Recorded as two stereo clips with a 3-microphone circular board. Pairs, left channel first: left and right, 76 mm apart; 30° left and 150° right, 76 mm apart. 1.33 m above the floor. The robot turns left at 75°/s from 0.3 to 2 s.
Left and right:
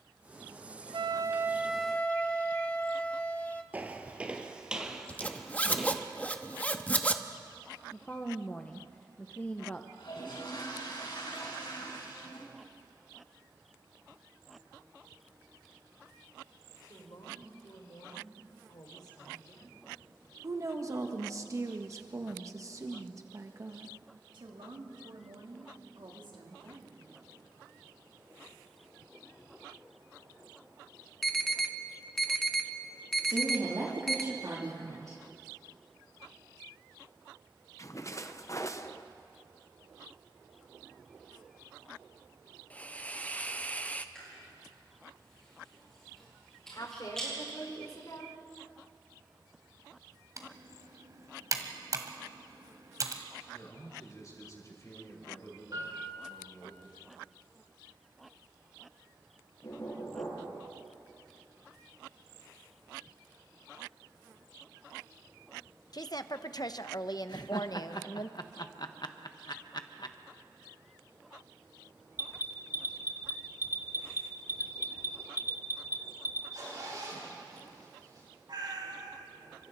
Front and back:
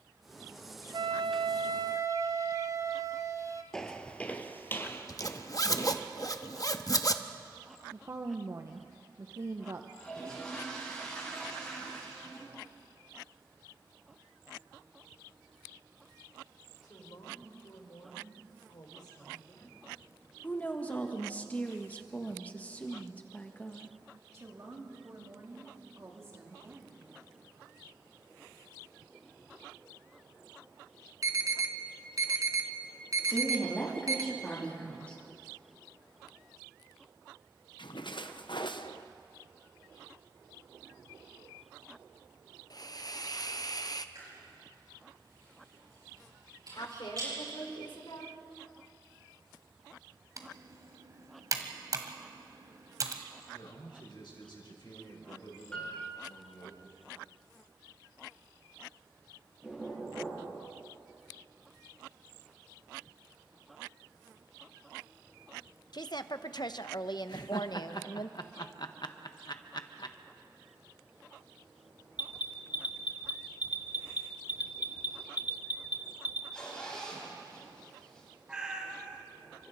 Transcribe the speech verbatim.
The following morning, between about who knows all the mysterious forms assumed by God? Till long before morning, all was done again. Soon they had left the creature far behind. How fair it was Lady Isabel? Existed such a feeling of brotherly love among the old. She sent for Patricia early in the forenoon. And when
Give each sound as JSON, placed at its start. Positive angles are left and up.
{"t": 0.9, "sound": "a flute", "azimuth_deg": -115, "distance_m": 0.9}
{"t": 3.7, "sound": "footsteps", "azimuth_deg": -45, "distance_m": 1.4}
{"t": 5.1, "sound": "a zipper", "azimuth_deg": 25, "distance_m": 0.8}
{"t": 7.9, "sound": "a woman speaking", "azimuth_deg": 160, "distance_m": 1.0}
{"t": 10.0, "sound": "a toilet flushing", "azimuth_deg": 110, "distance_m": 6.5}
{"t": 16.8, "sound": "a woman speaking", "azimuth_deg": 60, "distance_m": 6.0}
{"t": 20.4, "sound": "a woman speaking", "azimuth_deg": -40, "distance_m": 1.6}
{"t": 24.3, "sound": "a woman speaking", "azimuth_deg": -95, "distance_m": 3.5}
{"t": 31.2, "sound": "an alarm", "azimuth_deg": 175, "distance_m": 1.3}
{"t": 33.2, "sound": "a woman speaking", "azimuth_deg": -40, "distance_m": 3.0}
{"t": 37.8, "sound": "a splash", "azimuth_deg": 40, "distance_m": 0.8}
{"t": 42.7, "sound": "a hiss", "azimuth_deg": 25, "distance_m": 0.7}
{"t": 44.1, "sound": "chewing", "azimuth_deg": 175, "distance_m": 10.0}
{"t": 46.7, "sound": "a woman speaking", "azimuth_deg": 50, "distance_m": 3.5}
{"t": 50.4, "sound": "typing on a keyboard", "azimuth_deg": -120, "distance_m": 1.7}
{"t": 53.5, "sound": "a man speaking", "azimuth_deg": 45, "distance_m": 5.5}
{"t": 55.7, "sound": "a piano", "azimuth_deg": -50, "distance_m": 7.5}
{"t": 59.6, "sound": "knocking", "azimuth_deg": 130, "distance_m": 9.0}
{"t": 65.9, "sound": "a woman speaking", "azimuth_deg": 55, "distance_m": 0.8}
{"t": 67.3, "sound": "laughter", "azimuth_deg": 60, "distance_m": 1.3}
{"t": 72.2, "sound": "an alarm", "azimuth_deg": 50, "distance_m": 2.0}
{"t": 76.5, "sound": "a zipper", "azimuth_deg": -50, "distance_m": 8.5}
{"t": 78.5, "sound": "a cat meowing", "azimuth_deg": -70, "distance_m": 2.5}